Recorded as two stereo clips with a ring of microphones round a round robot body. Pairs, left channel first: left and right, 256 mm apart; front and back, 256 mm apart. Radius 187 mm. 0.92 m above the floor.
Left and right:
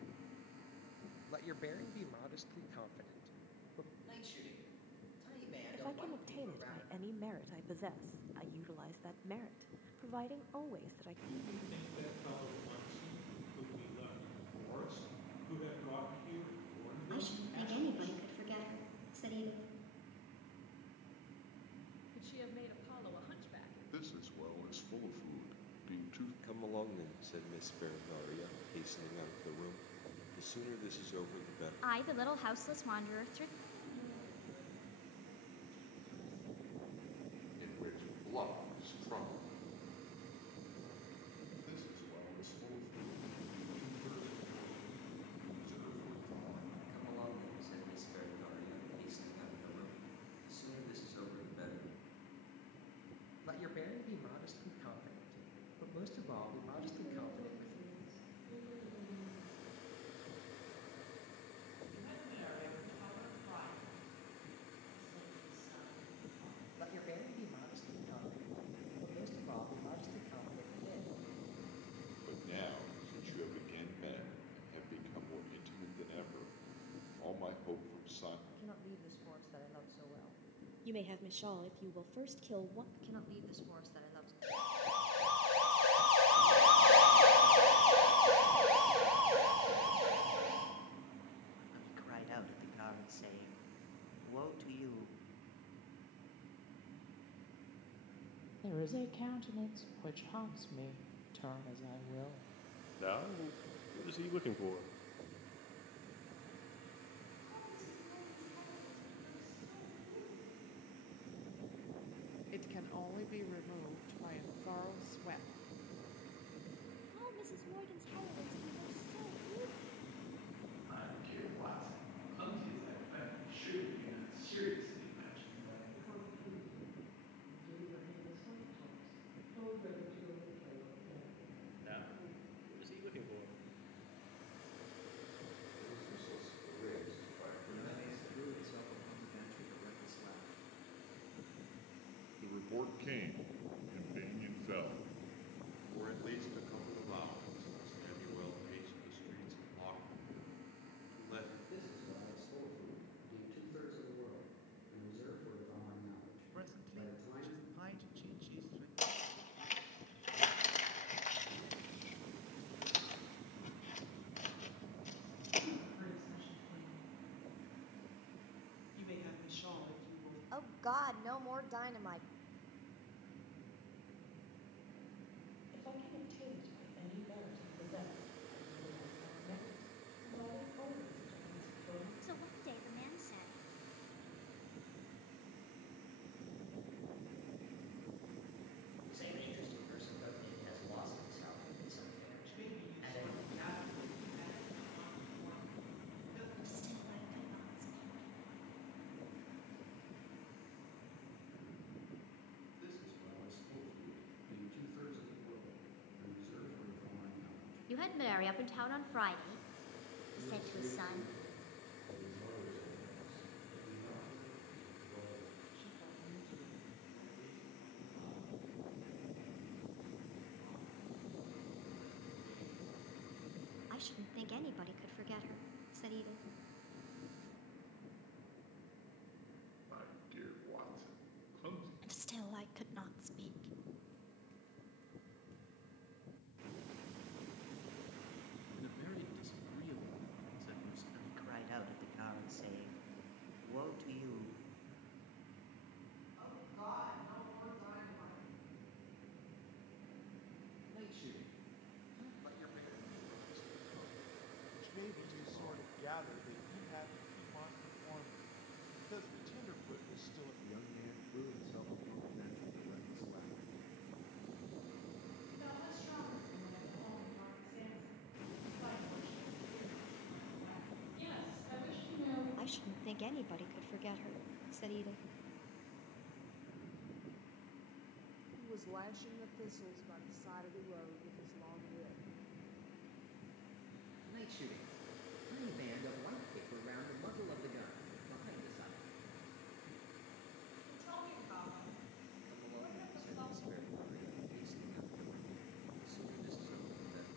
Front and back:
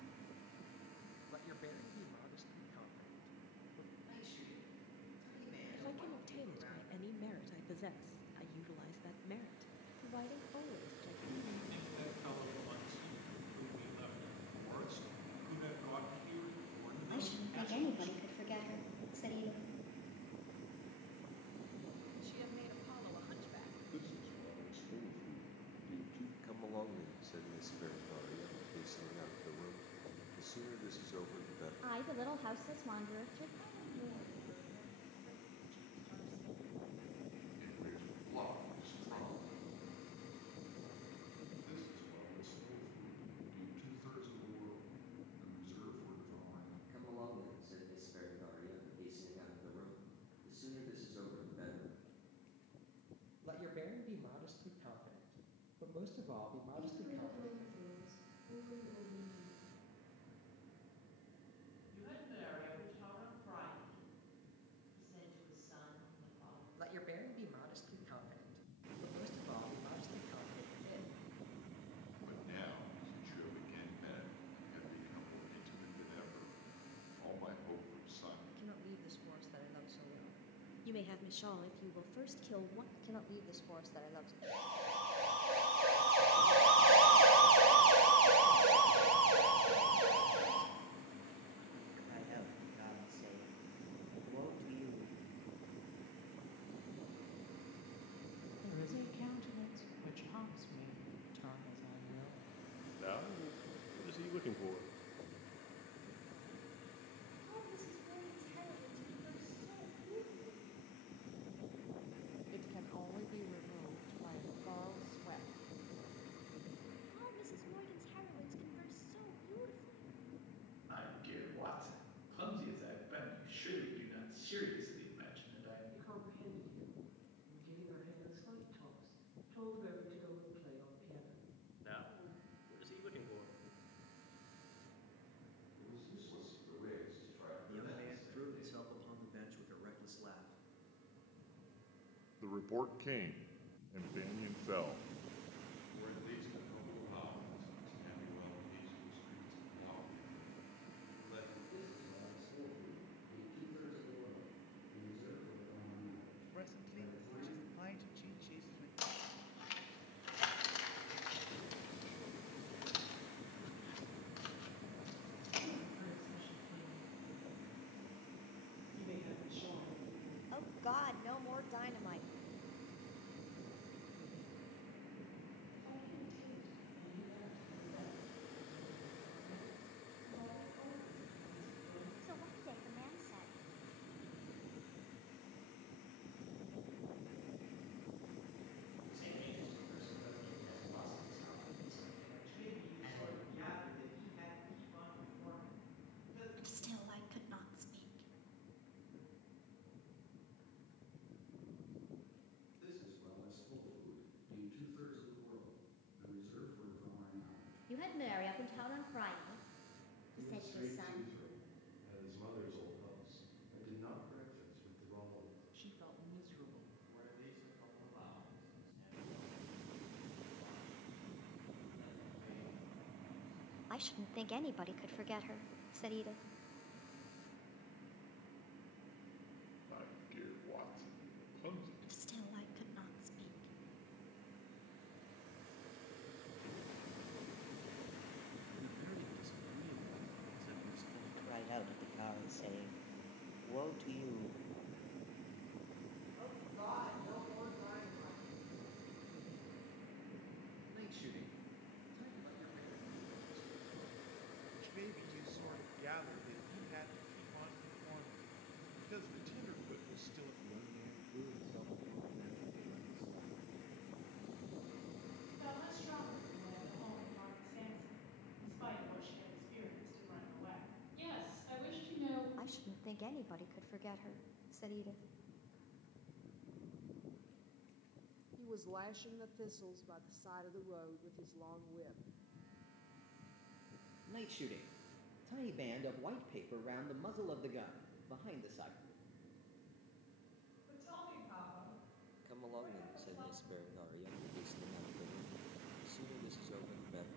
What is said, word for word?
Let your bearing be modestly confident. Like shooting. If I can obtain it by any merit I possess, I utilize that merit, providing always that I can. Do you think methodology like teamwork could be left out of courts? Would everyone fear to warn I them? shouldn't think anybody could forget her, said Edith. Could she have made Apollo a hunchback? This is well as full of food. Beat to Come along then, said Miss Berengaria, hastening out of the room. The sooner this is over, the better. I, the little houseless wanderer, took. Well, the next adventure is our second. In which blood is trouble. This is well as full of food. Eat two-thirds of your food. You reserve for thawing. Come along then, said Miss Berengaria, hastening out of the room. The sooner this is over, the better. Let your bearing be modestly confident, but most of all, be modestly confident with over and over again. You had married the Tower of Brightwood, he said to his son when he followed. Let your bearing be modestly confident, but most of all, be modestly confident within. But now, since you have again met and have become more intimate than ever, all my hope from son. I cannot leave this forest that I love so well. You may have Michal if you will first kill one. I cannot leave this forest that I love so He cried out at the gods, saying, Woe to you! There is a countenance which haunts me, turn as I will. Now, what is he looking for? How is it very terrible to become so beautiful? It can only be removed by a thorough sweat. All Missus Morgan's heroines converse so beautifully. My dear Watson, clumsy as I have been, surely you do not seriously imagine that I am complicated. We gave our hand a slight toss, told Remy to go and play on the piano. Now, what is he looking for? It was useless for the Whigs to try to prevent Remy threw himself upon the bench with a reckless laugh. The report came, and Banion fell. For at least a couple of hours, Miss Manuel paced the streets of Lockwoodville to let. This is well as full of food. Gain two-thirds of the world. You reserve for a thawing marriage. Presently, she replied to Chin-Chi's ring. Her accession came. You may have Michal if you will. Oh God, no more dynamite. If I can obtain it by any merit I possess, I utilize that merit, providing always that I can secure my. So one day the man said, The same interested person wrote me he has lost his helper in some affair. Maybe you saw him gabbling as you had each on the corner. But still I could not speak. This is well as full of food. Gain two-thirds of the world. You reserve for a thawing knowledge. You had Mary up in town on Friday, he, he said to his son. At his mother's old house, and did not breakfast with the Galway. She felt miserable. For at least a couple of hours, Miss Manuel paced the streets of Lockwoodville to let her rage and clumsy. I shouldn't think anybody could forget her, said Edith. My dear Watson, clumsy. And still I could not speak. In a very disagreeable way, said Miss Phillips. He cried out at the guards, saying, Woe to you! Oh God, no more dynamite. Night shooting. Let your bearing be modestly confident. Maybe you sort of gathered that he had to keep on performing, because the tenderfoot was still a. The young man threw himself upon the bench with a reckless laugh. He felt much stronger than when at the home of Martha Sanson, in spite of what she had experienced at Rifle Way. Yes, I wish to know. I shouldn't think anybody could forget her, said Edith. He was lashing the thistles by the side of the road with his long whip. Night shooting. Tiny band of white paper round the muzzle of the gun, behind the sight. But tell me, Papa. Come along then, said Miss Berengaria, hastening out of the room. The sooner this is over, the better.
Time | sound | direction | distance
1.3 | a man speaking | 40° left | 0.6 m
4.0 | a man speaking | 20° left | 5.5 m
5.7 | a woman speaking | 10° right | 0.7 m
11.3 | a man speaking | 160° left | 2.5 m
17.1 | a woman speaking | 55° right | 2 m
22.1 | a woman speaking | 145° left | 0.9 m
23.9 | a man speaking | 70° left | 1.1 m
26.4 | a man speaking | 65° left | 1.0 m
31.8 | a woman speaking | 105° left | 0.6 m
33.6 | a woman speaking | 150° right | 4 m
37.6 | a man speaking | 20° left | 4 m
41.7 | a man speaking | 35° left | 4 m
46.9 | a man speaking | 100° left | 2 m
53.4 | a man speaking | 115° left | 1.1 m
56.8 | a woman speaking | straight behind | 4.5 m
61.9 | a woman speaking | 80° left | 7.5 m
66.8 | a man speaking | 150° left | 1.5 m
72.3 | a man speaking | 25° left | 2 m
78.5 | a woman speaking | 170° left | 0.8 m
80.8 | a woman speaking | 30° right | 0.8 m
82.9 | a woman speaking | 75° right | 1.3 m
84.4 | a siren | 105° left | 2.5 m
91.7 | a man speaking | 120° left | 0.9 m
98.6 | a woman speaking | 15° left | 0.8 m
103.0 | a man speaking | 45° left | 0.8 m
107.4 | a woman speaking | 125° right | 4 m
112.5 | a woman speaking | 60° left | 0.8 m
117.1 | a woman speaking | 25° right | 1.2 m
120.9 | a man speaking | 135° right | 7.5 m
125.9 | a woman speaking | 175° right | 7 m
131.8 | a man speaking | 35° right | 2.5 m
135.8 | a man speaking | 45° left | 4 m
137.7 | a man speaking | 145° left | 1.5 m
142.4 | a man speaking | 110° right | 1.1 m
145.9 | a man speaking | 55° left | 2.5 m
151.7 | a man speaking | 50° left | 3.5 m
156.5 | a man speaking | 55° right | 1.2 m
159.0 | knocking | 30° left | 1.1 m
165.6 | a woman speaking | 140° left | 4.5 m
169.0 | a woman speaking | 115° left | 2.5 m
170.5 | a woman speaking | 30° right | 0.7 m
175.7 | a woman speaking | 20° left | 5 m
182.2 | a woman speaking | 105° left | 0.7 m
189.1 | a man speaking | 50° left | 4.5 m
192.3 | a man speaking | 50° left | 8.5 m
196.6 | a woman speaking | 155° right | 2.0 m
202.8 | a man speaking | 55° left | 7.5 m
207.9 | a woman speaking | 65° left | 1.1 m
210.4 | a man speaking | 165° right | 3.5 m
215.7 | a woman speaking | 160° left | 1.5 m
217.1 | a man speaking | 150° left | 2.5 m
223.9 | a woman speaking | 95° right | 0.7 m
229.9 | a man speaking | 55° right | 1.7 m
232.0 | a woman speaking | straight ahead | 0.9 m
238.8 | a man speaking | 140° left | 0.6 m
241.1 | a man speaking | 65° right | 1.4 m
246.4 | a woman speaking | 125° right | 4.5 m
250.9 | a man speaking | 155° right | 1.1 m
252.4 | a man speaking | 125° left | 1.9 m
254.7 | a man speaking | 155° left | 0.8 m
260.6 | a man speaking | 125° left | 0.5 m
265.5 | a woman speaking | 155° left | 5.5 m
271.1 | a woman speaking | 155° left | 5.5 m
272.6 | a woman speaking | 65° left | 0.6 m
278.6 | a woman speaking | 140° right | 0.6 m
284.3 | a man speaking | 125° right | 1.0 m
290.9 | a woman speaking | 80° left | 4.5 m
292.4 | a man speaking | 120° right | 1.2 m